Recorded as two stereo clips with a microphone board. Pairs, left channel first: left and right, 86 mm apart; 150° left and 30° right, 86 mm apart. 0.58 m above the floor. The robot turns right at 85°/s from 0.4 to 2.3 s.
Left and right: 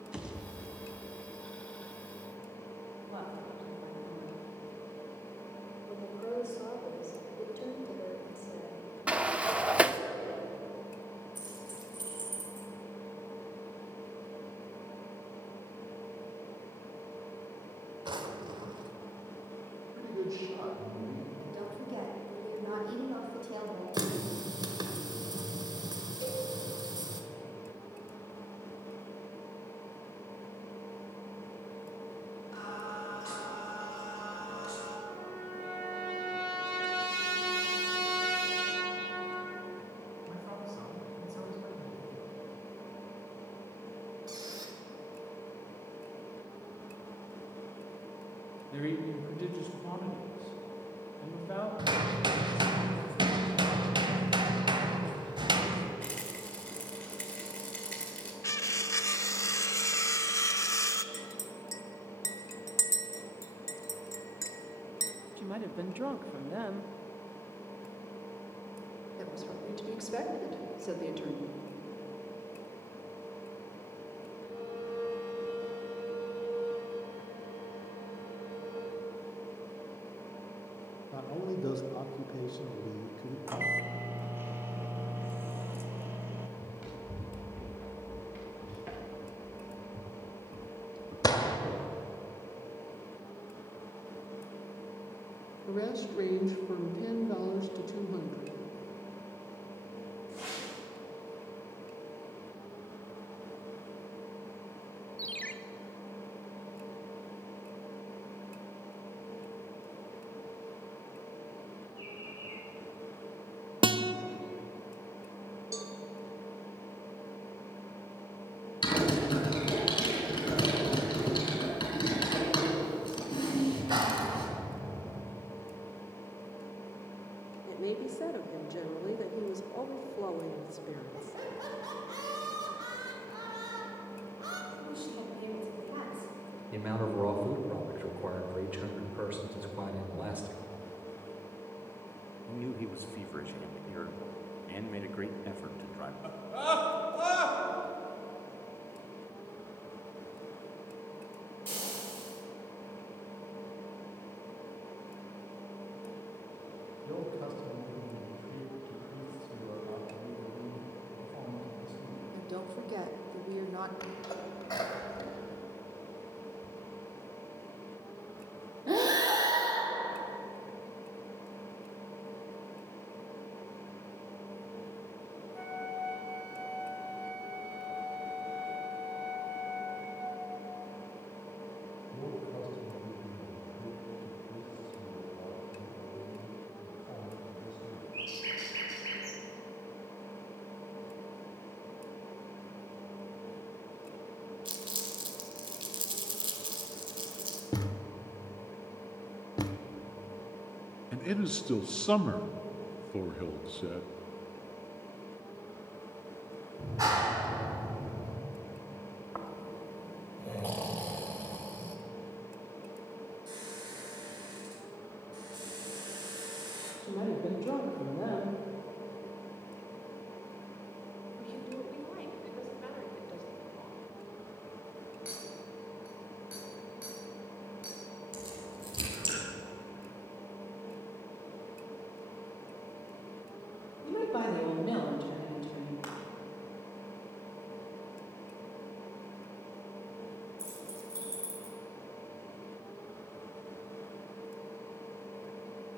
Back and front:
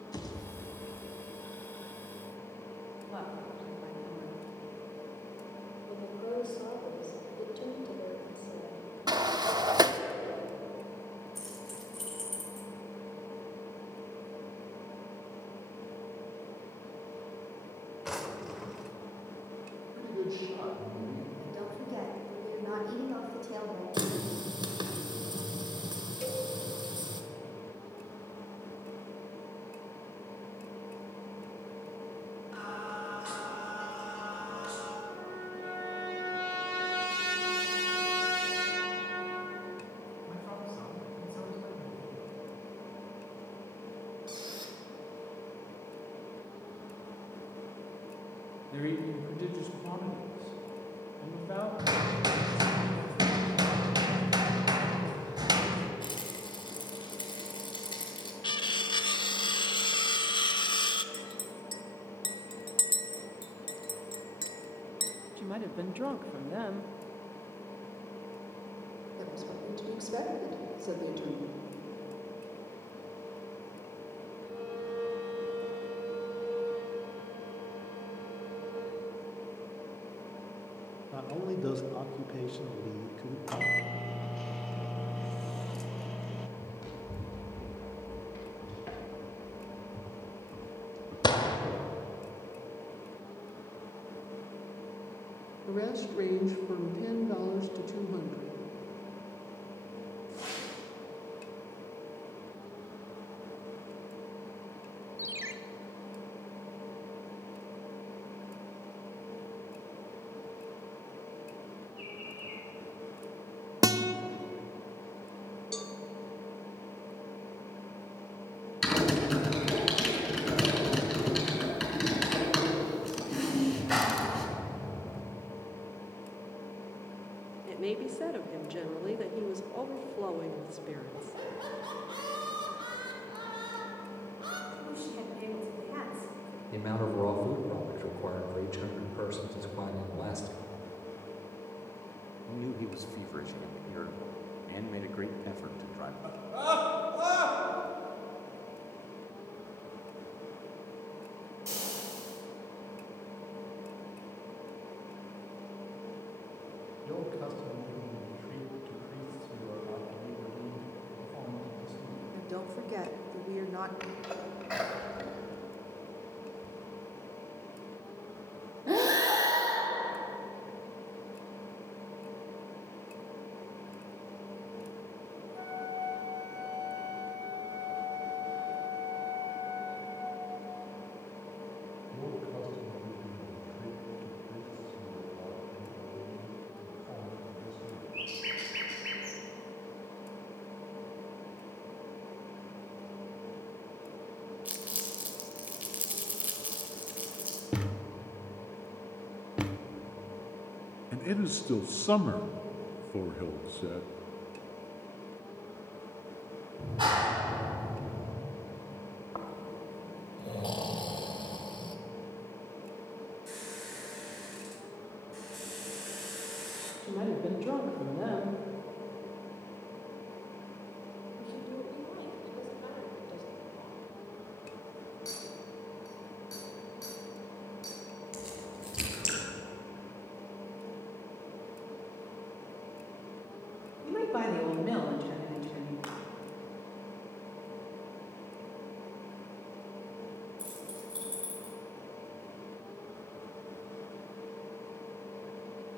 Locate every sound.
0.1 s a pop: 170° right, 1.6 m; by 1.0 s 115° right, 1.6 m
3.1 s a woman speaking: 110° right, 4 m
5.9 s a woman speaking: 165° left, 2.5 m
9.1 s a sliding door: 20° right, 0.7 m
11.3 s keys jangling: 120° right, 3 m
18.1 s a drawer: 115° right, 1.2 m
19.9 s a man speaking: 55° right, 2.5 m
21.4 s a woman speaking: 70° right, 3 m
23.9 s a running tap: 55° right, 1.6 m
26.2 s a cowbell: 60° left, 2.5 m
32.5 s singing: 40° left, 5 m
35.1 s a trumpet: 15° right, 6 m
40.3 s a man speaking: 135° right, 4.5 m
44.3 s a squeak: 50° right, 2.5 m
48.7 s a man speaking: 135° left, 1.4 m
51.8 s hammering: 65° right, 1.4 m
56.0 s a rattle: 170° left, 2.5 m
58.4 s cutlery clinking: 140° left, 0.6 m
61.1 s a clink: 140° left, 1.1 m
65.4 s a woman speaking: 60° right, 0.6 m
69.2 s a woman speaking: 5° right, 2.5 m
74.4 s a violin: 15° left, 6.5 m
81.1 s a man speaking: 70° left, 1.2 m
83.5 s a microwave: 130° right, 0.9 m
86.6 s running footsteps: 160° right, 7 m; by 91.9 s 30° right, 2.5 m
91.2 s a gunshot: 130° left, 1.5 m
95.7 s a woman speaking: 115° left, 1.4 m
100.3 s a whoosh: 155° right, 6.5 m
105.2 s a ringtone: 20° left, 0.8 m
112.0 s a bird: 35° left, 6.5 m
113.8 s a guitar: 75° right, 0.6 m
115.7 s a cowbell: 130° right, 1.4 m
118.8 s typing on a keyboard: 60° left, 3.5 m
123.7 s a clap: 120° right, 2 m
127.7 s a woman speaking: 50° left, 1.1 m
131.1 s laughter: 50° right, 3.5 m
134.7 s a woman speaking: 90° right, 3 m
136.7 s a man speaking: 160° right, 2 m
142.5 s a man speaking: 140° left, 0.9 m
146.2 s a scream: 10° left, 4 m
151.7 s frying: 25° left, 4.5 m
157.1 s a man speaking: 115° right, 4 m
162.3 s a woman speaking: 75° right, 1.1 m
164.0 s a sneeze: 50° left, 3.5 m
168.9 s breathing: 65° right, 1.8 m
175.5 s a flute: 5° left, 2.5 m
182.1 s a man speaking: 70° left, 3 m
188.1 s a bird: 35° left, 5.5 m
194.7 s crumpling: 100° right, 1.8 m
197.7 s a thud: 50° left, 0.7 m
201.1 s a man speaking: 160° left, 0.6 m
206.8 s a clap: 40° right, 5 m
209.3 s snoring: 155° left, 1.5 m
213.5 s a squeak: 120° right, 3.5 m
217.0 s a woman speaking: 55° left, 1.8 m
221.4 s a woman speaking: 165° left, 1.8 m
225.2 s a clink: 160° right, 7 m
228.3 s a crack: 110° right, 4 m
234.0 s a woman speaking: 65° left, 2 m
236.0 s crushing: 30° left, 4 m
240.6 s keys jangling: 35° right, 3 m